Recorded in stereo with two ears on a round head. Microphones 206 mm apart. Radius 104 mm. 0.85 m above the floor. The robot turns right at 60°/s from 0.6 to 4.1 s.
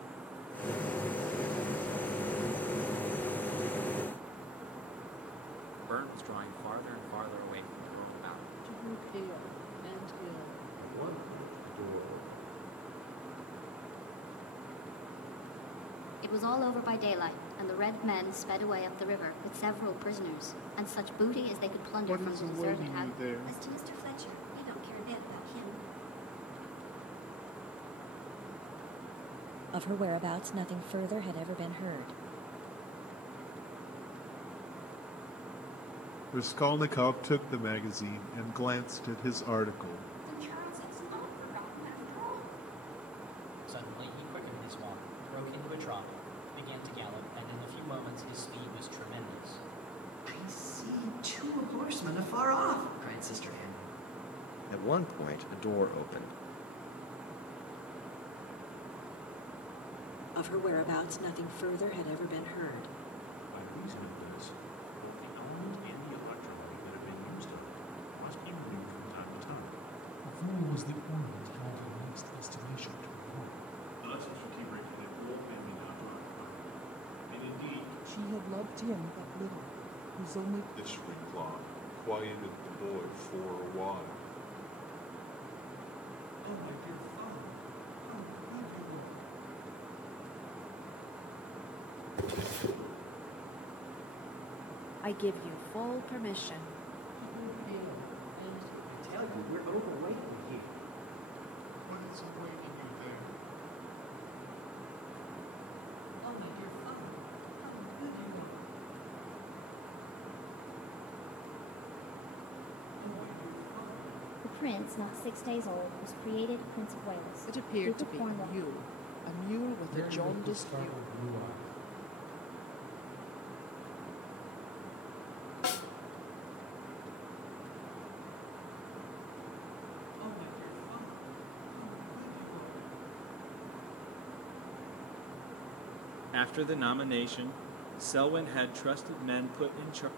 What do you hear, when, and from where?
5.9 s a man speaking: 60° right (ahead or behind), 1.0 m
8.6 s a woman speaking: centre (ahead or behind), 2.5 m
10.8 s a man speaking: 65° right (ahead or behind), 2.5 m
16.2 s a woman speaking: 70° left (ahead or behind), 1.6 m
22.1 s a man speaking: 5° right (ahead or behind), 0.9 m
23.5 s a woman speaking: 85° right, 4 m
29.7 s a woman speaking: 25° right (ahead or behind), 0.6 m
36.3 s a man speaking: 10° left (ahead or behind), 0.7 m
40.3 s a woman speaking: 30° right (ahead or behind), 5.5 m
43.7 s a man speaking: 20° right (ahead or behind), 5 m
50.3 s a man speaking: 70° right (ahead or behind), 7.5 m
54.7 s a man speaking: 45° left (ahead or behind), 0.7 m
60.4 s a woman speaking: 70° left (ahead or behind), 1.6 m
63.5 s a man speaking: 55° left (ahead or behind), 3 m
70.2 s a man speaking: 5° left (ahead or behind), 3.5 m
74.0 s a man speaking: 60° right (ahead or behind), 8.5 m
78.0 s a woman speaking: 10° right (ahead or behind), 0.8 m
80.8 s a man speaking: 5° left (ahead or behind), 3 m
86.4 s a man speaking: 50° right (ahead or behind), 7.5 m
92.2 s a zipper: 50° right (ahead or behind), 3.5 m
95.0 s a woman speaking: 10° left (ahead or behind), 0.8 m
97.2 s a woman speaking: 45° right (ahead or behind), 5 m
98.9 s a man speaking: 70° right (ahead or behind), 3 m
101.9 s a man speaking: 60° right (ahead or behind), 4.5 m
106.2 s a man speaking: 70° right (ahead or behind), 5.5 m
113.0 s a man speaking: 45° right (ahead or behind), 9 m
114.4 s a woman speaking: 25° left (ahead or behind), 1.2 m
117.5 s a woman speaking: 35° left (ahead or behind), 0.8 m
119.9 s a man speaking: 45° right (ahead or behind), 4.5 m
125.6 s a snare drum: 70° left (ahead or behind), 1.6 m
130.2 s a man speaking: 70° right (ahead or behind), 5.5 m
136.3 s a man speaking: 60° right (ahead or behind), 1.0 m